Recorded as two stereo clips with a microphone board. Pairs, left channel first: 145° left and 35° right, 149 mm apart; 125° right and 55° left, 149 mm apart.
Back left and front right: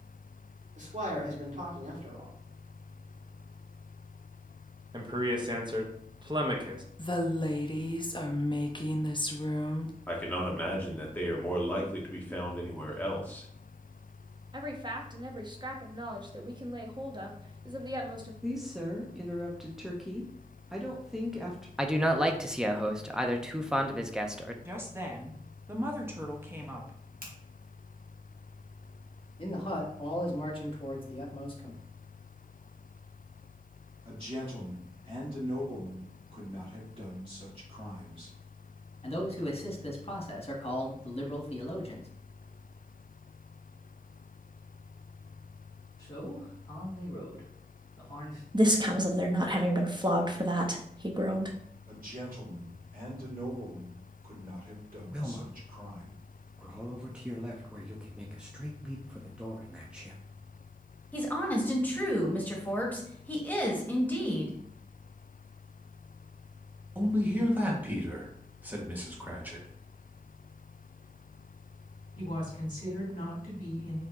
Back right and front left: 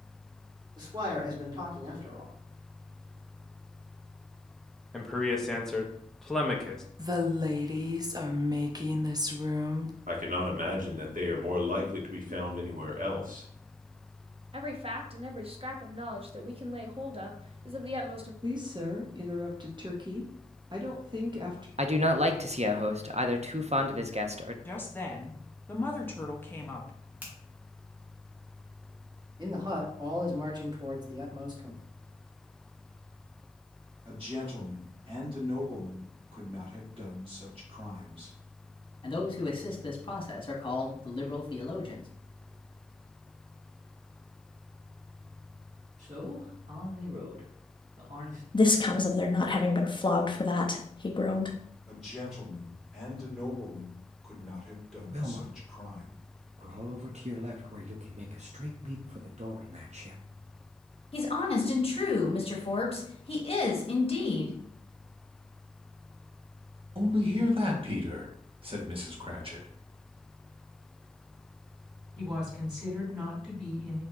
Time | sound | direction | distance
0.8 | a man speaking | 5° right | 2.0 m
4.9 | a man speaking | 40° right | 0.7 m
7.0 | a woman speaking | 105° left | 0.6 m
10.1 | a man speaking | 65° left | 1.1 m
14.5 | a woman speaking | 15° left | 0.8 m
18.4 | a woman speaking | 50° left | 0.7 m
21.8 | a man speaking | 50° left | 0.5 m
24.6 | a woman speaking | 75° right | 0.8 m
27.2 | a finger snap | 25° right | 1.5 m
29.4 | a man speaking | 105° left | 1.2 m
34.0 | a man speaking | 10° left | 2.5 m
39.0 | a man speaking | 175° right | 1.0 m
46.0 | a man speaking | 85° left | 1.8 m
48.5 | a woman speaking | 80° right | 0.7 m
51.9 | a man speaking | 35° right | 2 m
55.1 | a man speaking | 45° left | 0.5 m
61.1 | a woman speaking | 140° right | 1.1 m
67.0 | a man speaking | 35° left | 1.2 m
72.2 | a woman speaking | 120° left | 2 m